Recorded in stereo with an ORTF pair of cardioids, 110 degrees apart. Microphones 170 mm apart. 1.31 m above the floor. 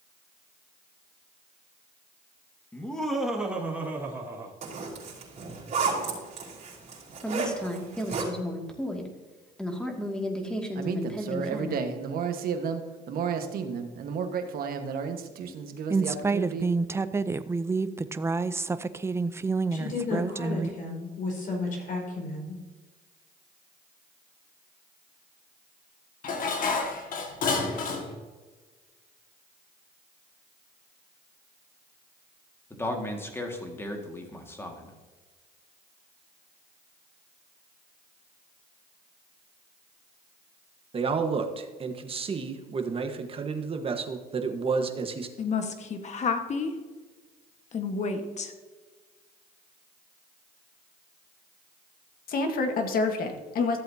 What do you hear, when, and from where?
2.7 s laughter: 10° left, 1.6 m; by 4.5 s 15° right, 3.5 m
4.6 s a zipper: 45° right, 4 m
7.2 s a woman speaking: 5° left, 2 m
10.8 s a man speaking: 60° right, 1.5 m
15.9 s a woman speaking: 15° right, 0.5 m
19.7 s a woman speaking: 55° left, 5 m
26.2 s dishes clattering: 55° left, 1.8 m
32.7 s a man speaking: 15° left, 1.9 m
40.9 s a man speaking: 35° right, 1.4 m
45.4 s a woman speaking: 45° left, 1.5 m
52.3 s a woman speaking: 60° left, 1.7 m